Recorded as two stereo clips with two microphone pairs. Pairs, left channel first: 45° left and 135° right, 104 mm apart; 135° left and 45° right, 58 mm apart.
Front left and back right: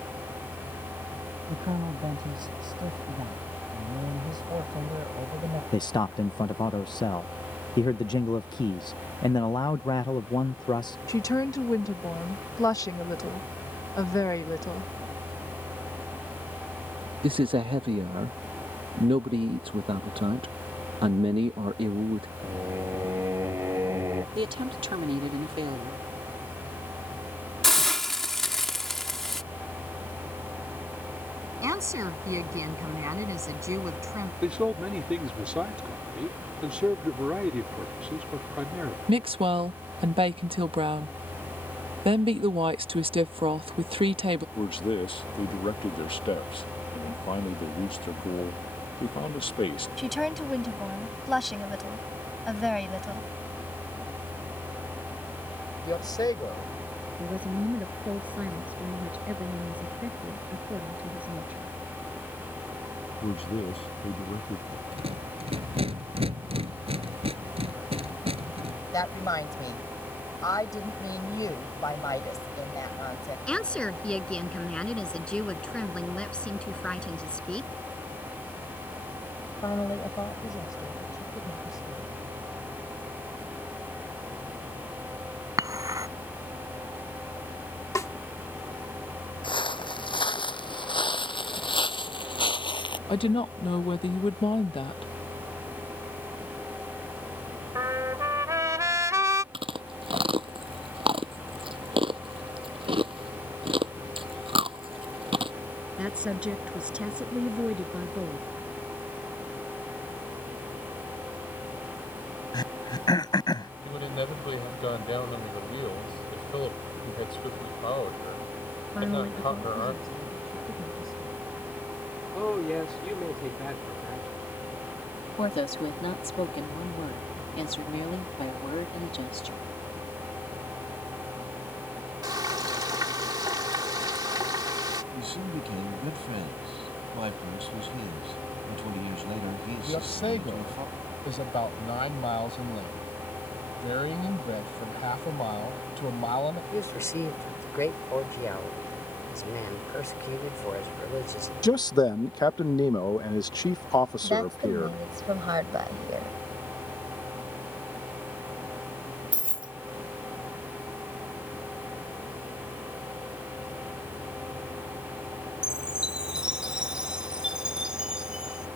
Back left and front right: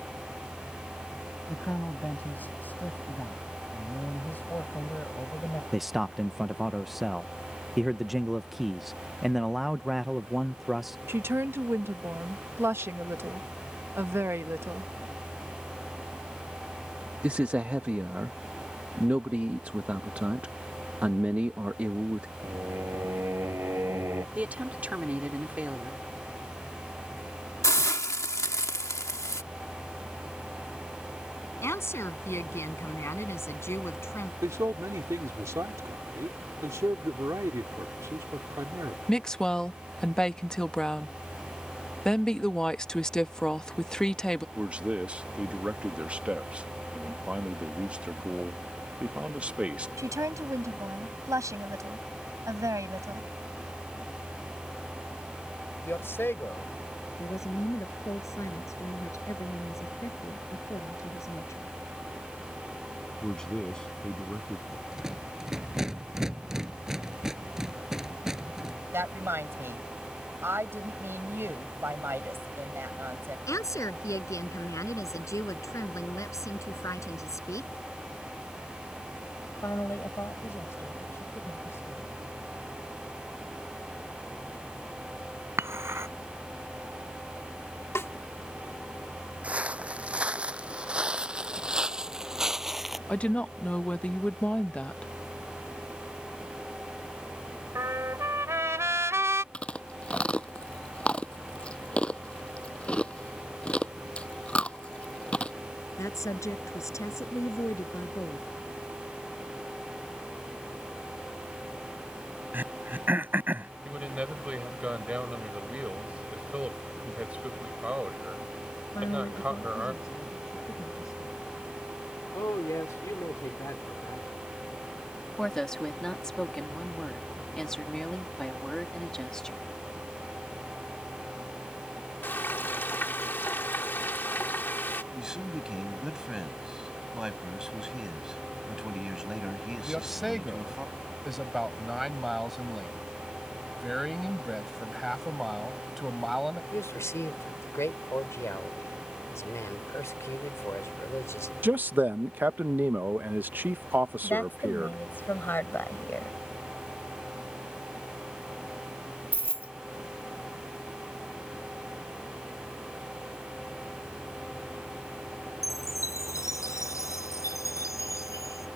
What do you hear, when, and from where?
1.5 s a man speaking: 170° right; by 5.6 s 175° right
5.7 s a man speaking: 40° left
11.1 s a woman speaking: 5° right
17.2 s a man speaking: 110° right
22.4 s singing: 75° right
24.4 s a woman speaking: 110° right
27.6 s a hiss: 130° left
31.6 s a woman speaking: 165° left
34.4 s a man speaking: 55° right
39.1 s a woman speaking: 155° right
44.5 s a man speaking: 20° left
50.0 s a woman speaking: 45° right
55.8 s a man speaking: 90° left
57.2 s a woman speaking: 150° left
63.2 s a man speaking: 55° left
64.7 s a rattle: 125° right
68.9 s a woman speaking: 5° right
73.5 s a woman speaking: 125° left
79.6 s a woman speaking: 100° left
85.6 s dishes clattering: 80° right
88.0 s a snare drum: 100° left
89.4 s footsteps: 15° left; by 93.0 s 40° left
93.1 s a woman speaking: 70° left
97.8 s a trumpet: 75° right
99.5 s chewing: 160° right
106.0 s a woman speaking: 145° left
112.5 s throat clearing: 5° left
113.8 s a man speaking: 20° left
118.9 s a woman speaking: 140° left
122.3 s a man speaking: 130° left
125.4 s a woman speaking: 55° left
132.2 s frying: straight behind
135.1 s a man speaking: 125° right
139.9 s a man speaking: 40° left
146.7 s a man speaking: 105° left
151.6 s a man speaking: 5° left
154.2 s a woman speaking: straight behind
159.3 s keys jangling: 100° right
165.6 s a chime: 145° left